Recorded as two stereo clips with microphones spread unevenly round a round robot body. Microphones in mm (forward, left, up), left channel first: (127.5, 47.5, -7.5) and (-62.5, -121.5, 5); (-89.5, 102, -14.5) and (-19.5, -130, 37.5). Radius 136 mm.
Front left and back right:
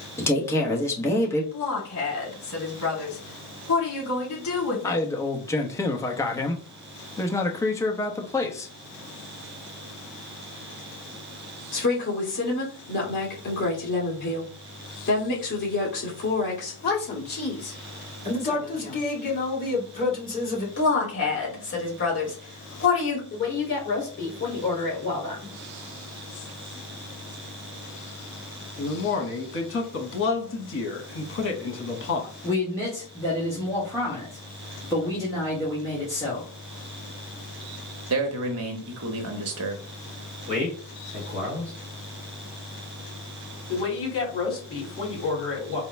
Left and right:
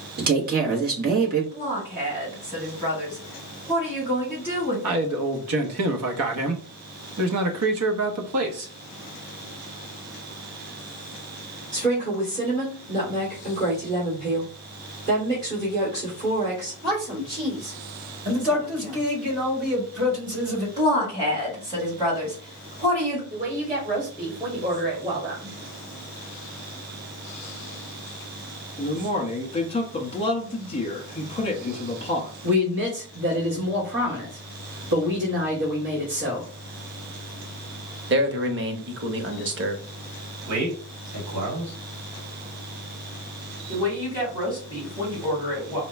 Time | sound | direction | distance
0.2 | a woman speaking | 25° right | 1.0 m
1.5 | a woman speaking | 20° left | 2.0 m
4.8 | a man speaking | 35° right | 0.8 m
11.7 | a woman speaking | 5° right | 1.9 m
16.8 | a woman speaking | 10° right | 1.8 m
18.2 | a man speaking | 10° right | 2 m
20.8 | a woman speaking | 10° left | 1.9 m
23.3 | a woman speaking | 5° right | 2.5 m
28.8 | a man speaking | 60° left | 1.0 m
32.4 | a man speaking | 30° right | 1.4 m
38.1 | a man speaking | 120° right | 0.9 m
40.5 | a man speaking | 75° right | 1.4 m
43.7 | a woman speaking | 10° left | 2.5 m